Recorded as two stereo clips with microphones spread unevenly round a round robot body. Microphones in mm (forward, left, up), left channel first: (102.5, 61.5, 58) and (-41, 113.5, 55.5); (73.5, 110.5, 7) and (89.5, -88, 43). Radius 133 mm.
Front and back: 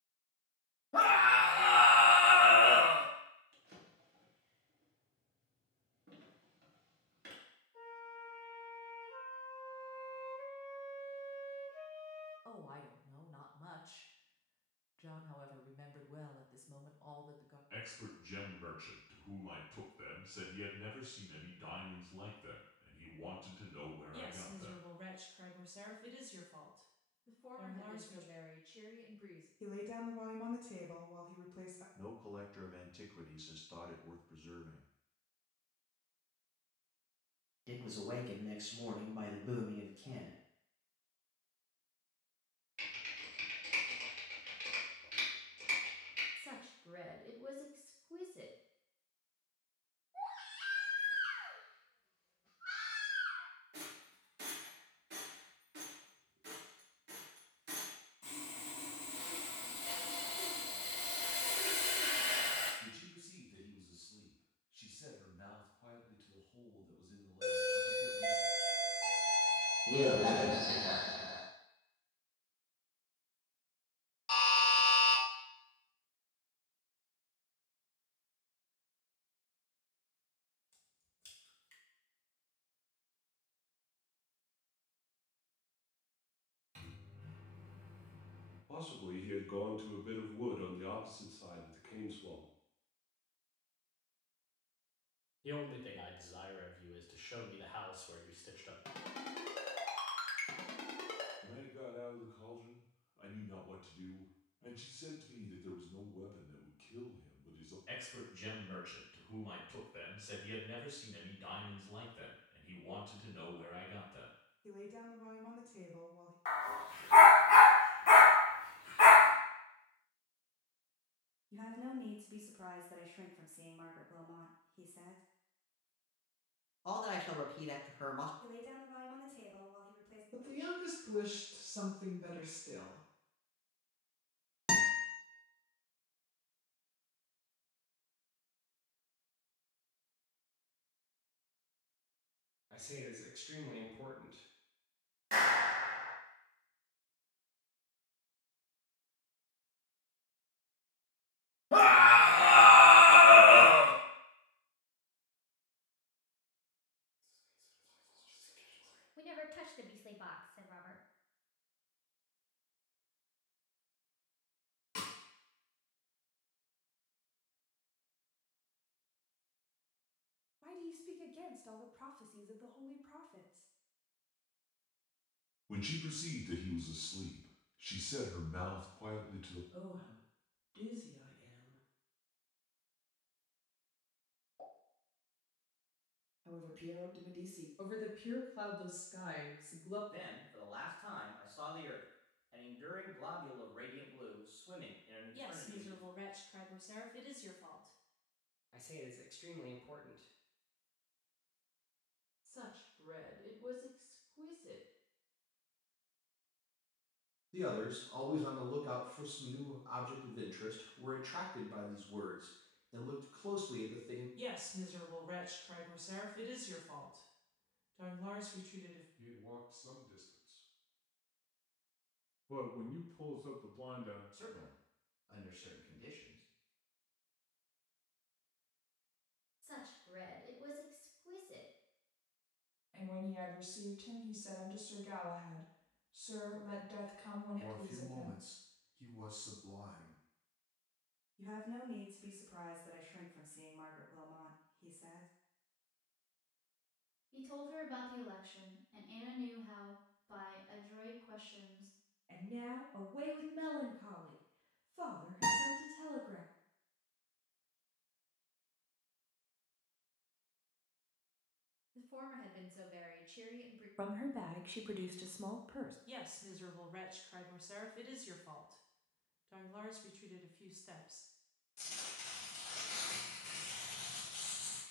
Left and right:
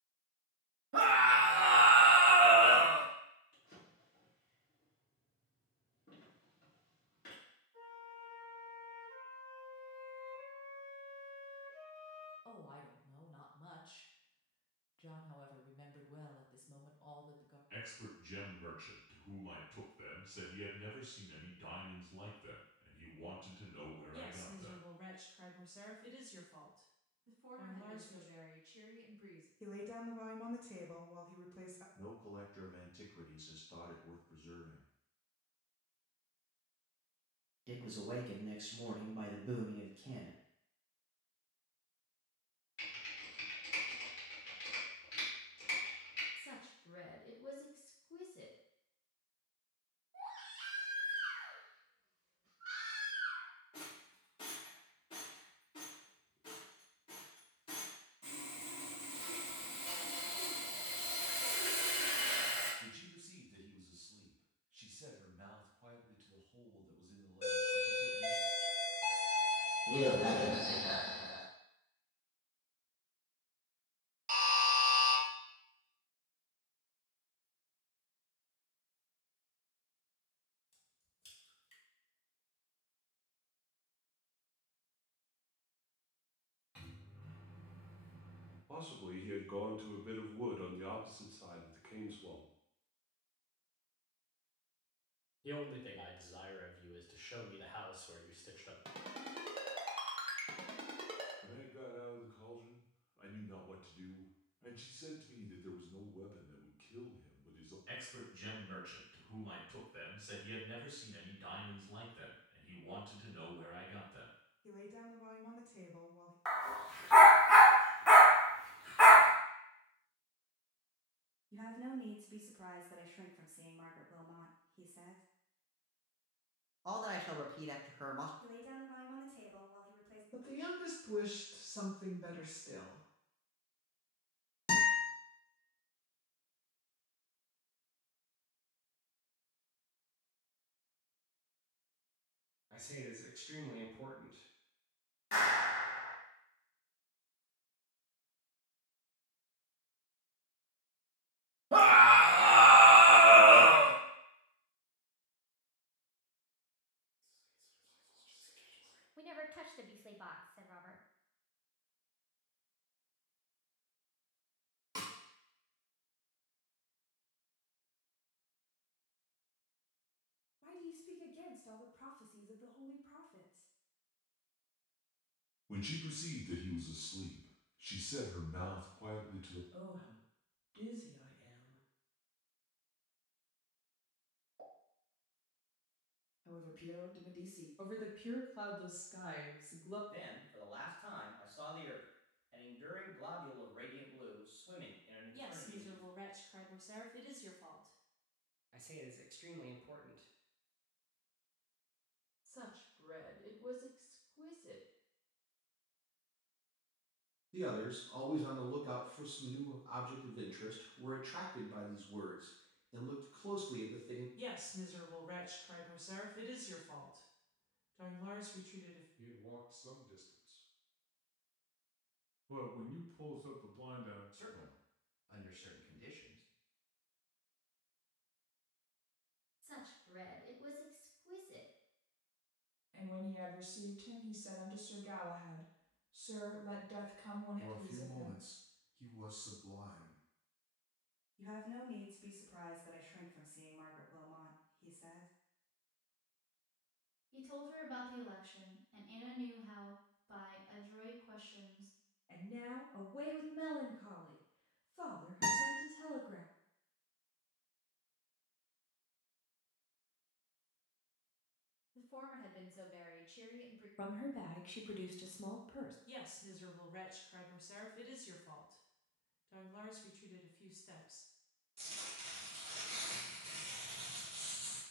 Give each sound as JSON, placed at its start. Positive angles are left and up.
{"t": 0.9, "sound": "a scream", "azimuth_deg": -85, "distance_m": 1.0}
{"t": 3.5, "sound": "a drawer", "azimuth_deg": 155, "distance_m": 0.6}
{"t": 7.7, "sound": "a flute", "azimuth_deg": -70, "distance_m": 1.6}
{"t": 12.4, "sound": "a woman speaking", "azimuth_deg": 45, "distance_m": 0.8}
{"t": 17.7, "sound": "a man speaking", "azimuth_deg": -135, "distance_m": 1.8}
{"t": 24.1, "sound": "a woman speaking", "azimuth_deg": 165, "distance_m": 0.7}
{"t": 27.3, "sound": "a woman speaking", "azimuth_deg": -100, "distance_m": 1.2}
{"t": 29.6, "sound": "a woman speaking", "azimuth_deg": 25, "distance_m": 0.7}
{"t": 31.9, "sound": "a man speaking", "azimuth_deg": 70, "distance_m": 0.7}
{"t": 37.7, "sound": "a man speaking", "azimuth_deg": -145, "distance_m": 0.7}
{"t": 42.8, "sound": "typing on a keyboard", "azimuth_deg": 125, "distance_m": 1.0}
{"t": 46.4, "sound": "a woman speaking", "azimuth_deg": 80, "distance_m": 0.7}
{"t": 50.1, "sound": "a baby crying", "azimuth_deg": -100, "distance_m": 1.1}
{"t": 53.7, "sound": "a rattle", "azimuth_deg": 165, "distance_m": 0.5}
{"t": 58.2, "sound": "sawing", "azimuth_deg": -25, "distance_m": 1.2}
{"t": 62.8, "sound": "a man speaking", "azimuth_deg": -30, "distance_m": 1.0}
{"t": 67.4, "sound": "a doorbell", "azimuth_deg": 105, "distance_m": 0.9}
{"t": 74.3, "sound": "a buzzer", "azimuth_deg": -50, "distance_m": 0.6}
{"t": 80.7, "sound": "a crack", "azimuth_deg": 50, "distance_m": 1.0}
{"t": 86.8, "sound": "a microwave", "azimuth_deg": -175, "distance_m": 0.5}
{"t": 88.7, "sound": "a man speaking", "azimuth_deg": 5, "distance_m": 1.0}
{"t": 95.4, "sound": "a man speaking", "azimuth_deg": 35, "distance_m": 1.0}
{"t": 98.8, "sound": "a ringtone", "azimuth_deg": -20, "distance_m": 0.6}
{"t": 101.4, "sound": "a man speaking", "azimuth_deg": 20, "distance_m": 0.9}
{"t": 107.9, "sound": "a man speaking", "azimuth_deg": -85, "distance_m": 1.7}
{"t": 114.6, "sound": "a woman speaking", "azimuth_deg": 60, "distance_m": 0.8}
{"t": 116.5, "sound": "a dog barking", "azimuth_deg": -5, "distance_m": 0.5}
{"t": 121.5, "sound": "a woman speaking", "azimuth_deg": -160, "distance_m": 0.6}
{"t": 126.8, "sound": "a man speaking", "azimuth_deg": -10, "distance_m": 0.5}
{"t": 128.4, "sound": "a woman speaking", "azimuth_deg": -65, "distance_m": 1.6}
{"t": 130.3, "sound": "a woman speaking", "azimuth_deg": 150, "distance_m": 1.0}
{"t": 134.7, "sound": "a guitar", "azimuth_deg": 75, "distance_m": 0.8}
{"t": 142.7, "sound": "a man speaking", "azimuth_deg": -160, "distance_m": 0.9}
{"t": 145.3, "sound": "a clap", "azimuth_deg": 140, "distance_m": 1.1}
{"t": 151.7, "sound": "a scream", "azimuth_deg": -25, "distance_m": 0.7}
{"t": 157.2, "sound": "whispering", "azimuth_deg": -75, "distance_m": 1.8}
{"t": 159.2, "sound": "a woman speaking", "azimuth_deg": 5, "distance_m": 0.7}
{"t": 164.9, "sound": "a snare drum", "azimuth_deg": -15, "distance_m": 0.8}
{"t": 170.6, "sound": "a woman speaking", "azimuth_deg": 75, "distance_m": 0.8}
{"t": 175.7, "sound": "a man speaking", "azimuth_deg": 55, "distance_m": 0.8}
{"t": 179.7, "sound": "a woman speaking", "azimuth_deg": -140, "distance_m": 1.3}
{"t": 184.6, "sound": "a pop", "azimuth_deg": -75, "distance_m": 1.7}
{"t": 186.4, "sound": "a woman speaking", "azimuth_deg": 120, "distance_m": 0.8}
{"t": 187.8, "sound": "a woman speaking", "azimuth_deg": 10, "distance_m": 1.4}
{"t": 190.1, "sound": "a man speaking", "azimuth_deg": -145, "distance_m": 1.4}
{"t": 195.3, "sound": "a woman speaking", "azimuth_deg": -5, "distance_m": 1.1}
{"t": 198.7, "sound": "a man speaking", "azimuth_deg": -65, "distance_m": 0.6}
{"t": 202.4, "sound": "a woman speaking", "azimuth_deg": 165, "distance_m": 1.0}
{"t": 207.5, "sound": "a man speaking", "azimuth_deg": -150, "distance_m": 0.8}
{"t": 214.4, "sound": "a woman speaking", "azimuth_deg": 155, "distance_m": 1.1}
{"t": 219.2, "sound": "a man speaking", "azimuth_deg": -125, "distance_m": 1.7}
{"t": 222.5, "sound": "a man speaking", "azimuth_deg": -90, "distance_m": 0.8}
{"t": 224.3, "sound": "a man speaking", "azimuth_deg": -140, "distance_m": 1.6}
{"t": 229.6, "sound": "a woman speaking", "azimuth_deg": -135, "distance_m": 1.8}
{"t": 232.9, "sound": "a woman speaking", "azimuth_deg": -120, "distance_m": 1.2}
{"t": 237.6, "sound": "a man speaking", "azimuth_deg": -135, "distance_m": 1.8}
{"t": 241.4, "sound": "a woman speaking", "azimuth_deg": -150, "distance_m": 1.4}
{"t": 247.3, "sound": "a woman speaking", "azimuth_deg": -130, "distance_m": 1.5}
{"t": 252.3, "sound": "a woman speaking", "azimuth_deg": 140, "distance_m": 0.6}
{"t": 255.4, "sound": "a guitar", "azimuth_deg": -140, "distance_m": 0.6}
{"t": 261.9, "sound": "a woman speaking", "azimuth_deg": 145, "distance_m": 0.7}
{"t": 264.0, "sound": "a woman speaking", "azimuth_deg": 90, "distance_m": 0.5}
{"t": 266.1, "sound": "a woman speaking", "azimuth_deg": 80, "distance_m": 0.8}
{"t": 271.8, "sound": "tearing paper", "azimuth_deg": -25, "distance_m": 0.8}